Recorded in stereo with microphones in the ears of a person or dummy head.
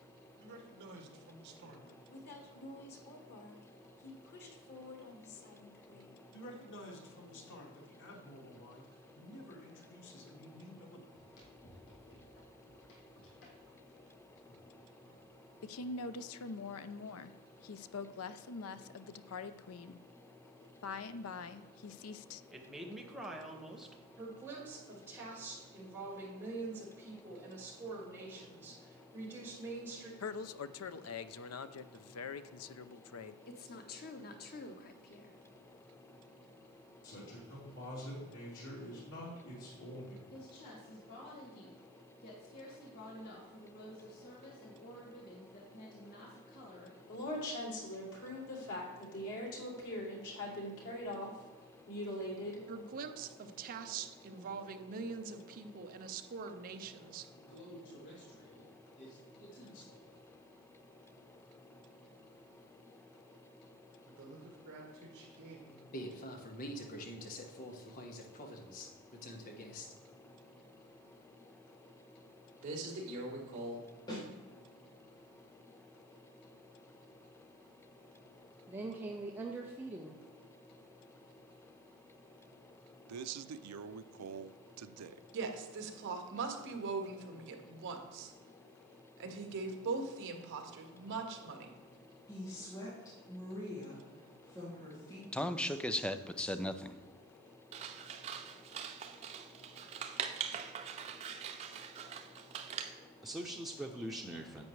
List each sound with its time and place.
0.4 s a man speaking: 55° right (ahead or behind), 2 m
2.1 s a woman speaking: 50° left (ahead or behind), 1.6 m
6.3 s a man speaking: 60° left (ahead or behind), 1.8 m
11.1 s running footsteps: 45° left (ahead or behind), 3.5 m; by 15.3 s 60° left (ahead or behind), 3.5 m
15.6 s a woman speaking: 70° left (ahead or behind), 0.6 m
22.5 s a woman speaking: 5° right (ahead or behind), 1.4 m
24.2 s a woman speaking: 15° right (ahead or behind), 4 m
30.2 s a man speaking: 70° left (ahead or behind), 0.6 m
33.5 s a woman speaking: 45° left (ahead or behind), 1.0 m
37.0 s a man speaking: 70° left (ahead or behind), 3 m
40.3 s a woman speaking: 55° left (ahead or behind), 2 m
47.1 s a woman speaking: 75° left (ahead or behind), 3 m
52.7 s a woman speaking: 50° right (ahead or behind), 0.9 m
57.4 s a man speaking: 60° left (ahead or behind), 3.5 m
64.1 s a man speaking: 60° right (ahead or behind), 2.0 m
65.9 s a man speaking: 45° left (ahead or behind), 1.5 m
72.6 s a man speaking: 40° right (ahead or behind), 3.5 m
74.1 s a snare drum: 25° left (ahead or behind), 4.5 m
78.7 s a woman speaking: 15° right (ahead or behind), 0.7 m
83.1 s a man speaking: 85° right, 0.6 m
85.3 s a woman speaking: 65° right (ahead or behind), 1.6 m
92.3 s a woman speaking: 20° left (ahead or behind), 2.5 m
95.3 s a man speaking: 5° left (ahead or behind), 0.5 m
97.7 s scissors: 35° right (ahead or behind), 0.7 m
103.2 s a man speaking: 5° right (ahead or behind), 0.6 m